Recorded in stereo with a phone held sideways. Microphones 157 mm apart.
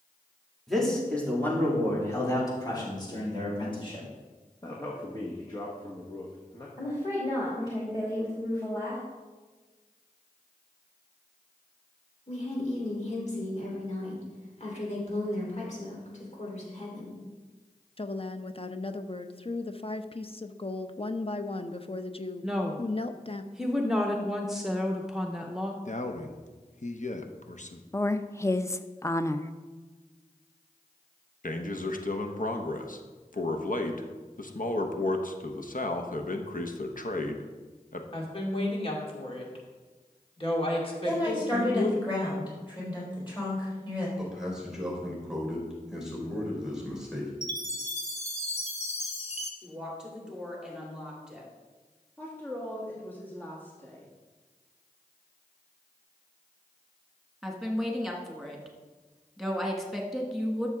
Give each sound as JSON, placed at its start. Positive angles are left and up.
{"t": 0.7, "sound": "a man speaking", "side_deg": 0, "distance_m": 2.5}
{"t": 4.6, "sound": "a man speaking", "side_deg": 25, "distance_m": 1.3}
{"t": 6.8, "sound": "a woman speaking", "side_deg": 30, "distance_m": 2.5}
{"t": 12.3, "sound": "a woman speaking", "side_deg": 50, "distance_m": 3.5}
{"t": 18.0, "sound": "a woman speaking", "side_deg": 40, "distance_m": 0.6}
{"t": 22.4, "sound": "a woman speaking", "side_deg": -5, "distance_m": 0.7}
{"t": 25.9, "sound": "a man speaking", "side_deg": 55, "distance_m": 0.8}
{"t": 27.9, "sound": "a woman speaking", "side_deg": 20, "distance_m": 0.5}
{"t": 31.4, "sound": "a man speaking", "side_deg": 65, "distance_m": 0.9}
{"t": 38.1, "sound": "a woman speaking", "side_deg": 40, "distance_m": 2.0}
{"t": 41.0, "sound": "a woman speaking", "side_deg": 35, "distance_m": 4.5}
{"t": 44.2, "sound": "a man speaking", "side_deg": -5, "distance_m": 3.5}
{"t": 47.4, "sound": "a chime", "side_deg": 50, "distance_m": 1.2}
{"t": 49.6, "sound": "a woman speaking", "side_deg": -5, "distance_m": 2.5}
{"t": 52.2, "sound": "a woman speaking", "side_deg": 10, "distance_m": 1.7}
{"t": 57.4, "sound": "a woman speaking", "side_deg": 0, "distance_m": 1.7}